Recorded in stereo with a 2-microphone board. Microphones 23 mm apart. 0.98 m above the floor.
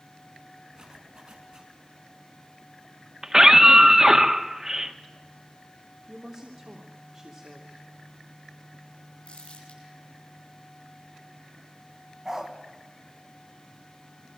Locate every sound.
0.8 s a zipper: 30° right (ahead or behind), 6 m
3.2 s a scream: 20° right (ahead or behind), 2 m
6.1 s a woman speaking: 20° right (ahead or behind), 3 m
9.2 s crumpling: 70° left (ahead or behind), 10 m
12.2 s a dog barking: 10° right (ahead or behind), 3.5 m